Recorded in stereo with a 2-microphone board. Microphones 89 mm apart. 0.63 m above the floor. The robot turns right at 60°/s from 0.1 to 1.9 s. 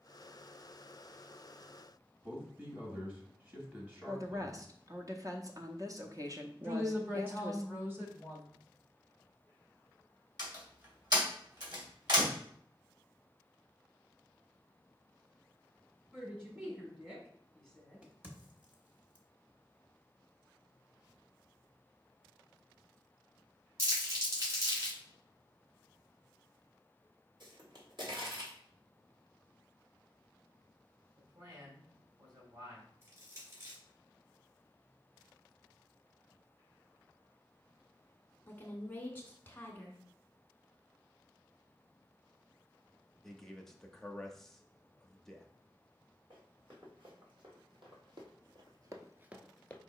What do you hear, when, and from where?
2.2 s a man speaking: 20° right (ahead or behind), 1.5 m
4.1 s a woman speaking: 40° right (ahead or behind), 0.7 m
6.6 s a woman speaking: 25° right (ahead or behind), 1.1 m
10.4 s a door slam: 50° right (ahead or behind), 1.9 m
16.1 s a woman speaking: 15° right (ahead or behind), 1.3 m
18.0 s a crack: 15° right (ahead or behind), 0.9 m
23.8 s crumpling: 40° right (ahead or behind), 3 m
27.4 s a pop: 60° right (ahead or behind), 1.7 m
31.2 s a man speaking: 45° right (ahead or behind), 2 m
33.0 s crushing: 35° right (ahead or behind), 2 m
38.5 s a woman speaking: 20° left (ahead or behind), 1.0 m
43.2 s a man speaking: 5° left (ahead or behind), 0.7 m
46.3 s running footsteps: 70° right (ahead or behind), 3 m; by 49.8 s 20° left (ahead or behind), 0.7 m